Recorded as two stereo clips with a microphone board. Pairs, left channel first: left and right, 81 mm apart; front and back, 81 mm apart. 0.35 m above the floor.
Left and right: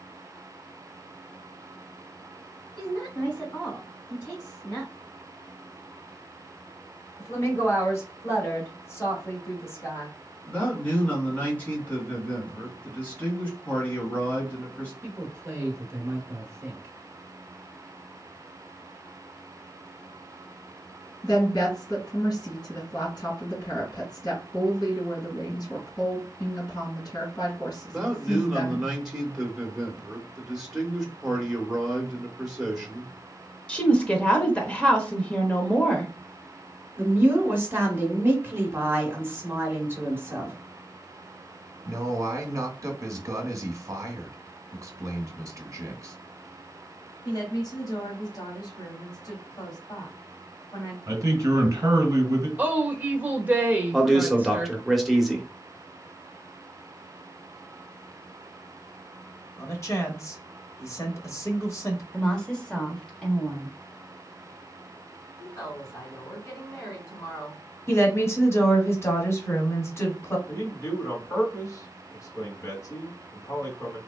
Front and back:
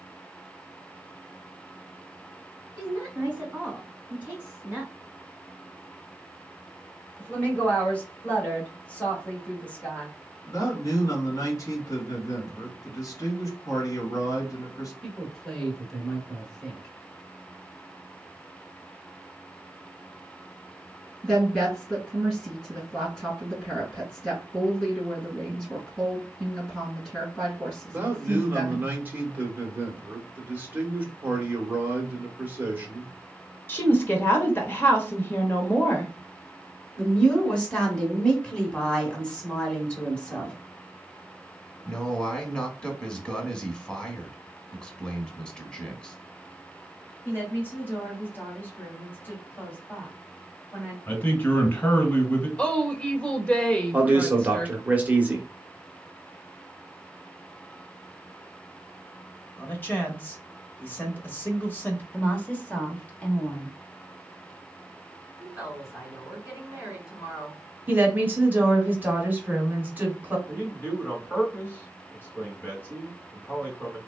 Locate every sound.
2.8 s a woman speaking: 60° left, 2.5 m
7.2 s a woman speaking: 60° left, 1.6 m
10.5 s a man speaking: 25° left, 1.9 m
15.0 s a man speaking: 75° right, 1.4 m
21.2 s a woman speaking: 85° left, 2.5 m
27.9 s a man speaking: 165° right, 0.8 m
33.7 s a woman speaking: 30° left, 0.9 m
37.0 s a woman speaking: 65° right, 1.5 m
41.9 s a man speaking: 75° right, 1.1 m
47.2 s a woman speaking: 60° left, 1.8 m
51.1 s a man speaking: 55° right, 1.5 m
52.6 s a woman speaking: 55° right, 0.9 m
53.9 s a man speaking: 175° right, 0.9 m
59.6 s a man speaking: 55° left, 1.2 m
62.1 s a woman speaking: 30° left, 1.1 m
65.4 s a woman speaking: 45° left, 3 m
67.9 s a woman speaking: 125° left, 1.2 m
70.5 s a man speaking: 55° left, 2.5 m